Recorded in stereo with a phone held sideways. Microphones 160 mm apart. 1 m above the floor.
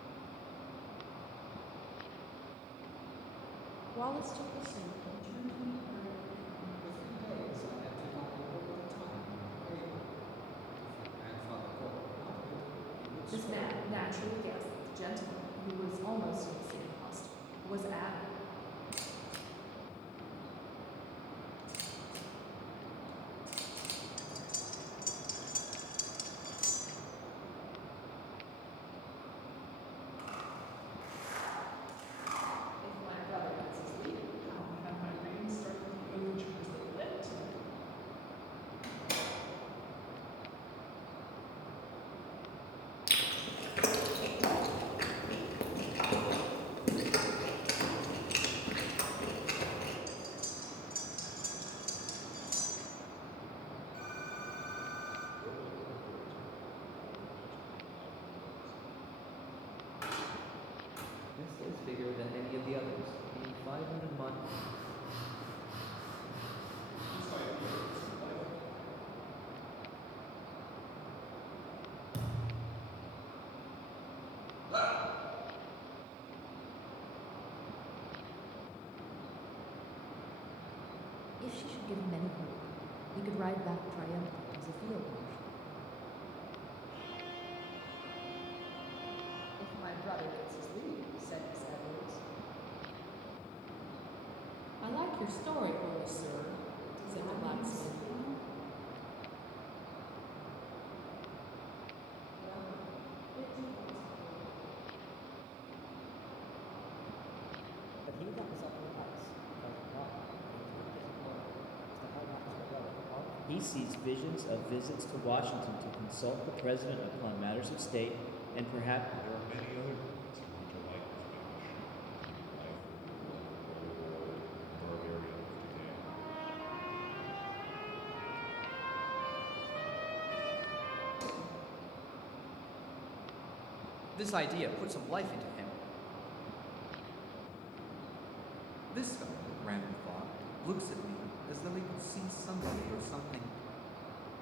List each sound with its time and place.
4.0 s a woman speaking: 30° left (ahead or behind), 0.6 m; by 6.7 s 80° right, 3.5 m
6.8 s a man speaking: centre (ahead or behind), 1.9 m
13.3 s a woman speaking: 20° right (ahead or behind), 1.3 m
18.9 s a camera shutter: 15° right (ahead or behind), 0.8 m
24.2 s cutlery clinking: 60° left (ahead or behind), 0.5 m
30.2 s a zipper: 60° right (ahead or behind), 1.8 m
32.8 s a woman speaking: 35° right (ahead or behind), 1.9 m
34.4 s a woman speaking: 5° left (ahead or behind), 2.5 m
38.8 s a door slam: 70° left (ahead or behind), 1.6 m
43.1 s chewing: 75° left (ahead or behind), 1.0 m
50.1 s cutlery clinking: 65° right (ahead or behind), 1.2 m
53.9 s a phone ringing: 65° right (ahead or behind), 2.0 m
55.4 s a man speaking: 35° right (ahead or behind), 1.3 m
60.0 s a cupboard door: 15° left (ahead or behind), 2.5 m
61.4 s a man speaking: 10° right (ahead or behind), 0.6 m
64.4 s breathing: 55° right (ahead or behind), 2.5 m
67.1 s a man speaking: 30° left (ahead or behind), 2.5 m
72.1 s a thud: 65° right (ahead or behind), 1.7 m
74.7 s a shout: 30° right (ahead or behind), 1.8 m
81.4 s a woman speaking: 5° right (ahead or behind), 0.6 m
86.9 s a violin: 20° left (ahead or behind), 3 m
89.6 s a woman speaking: 25° left (ahead or behind), 1.0 m
94.8 s a woman speaking: 35° right (ahead or behind), 0.9 m
97.0 s a woman speaking: 35° left (ahead or behind), 2.0 m
102.4 s a woman speaking: 15° left (ahead or behind), 2 m
108.1 s a man speaking: 45° left (ahead or behind), 0.7 m
113.5 s a man speaking: 55° left (ahead or behind), 0.5 m
119.1 s a man speaking: 55° left (ahead or behind), 1.0 m
126.0 s a trumpet: 30° left (ahead or behind), 3 m
131.2 s a sliding door: 45° right (ahead or behind), 1.9 m
134.2 s a man speaking: centre (ahead or behind), 0.5 m
138.9 s a man speaking: 10° right (ahead or behind), 0.7 m
142.6 s knocking: 25° right (ahead or behind), 0.7 m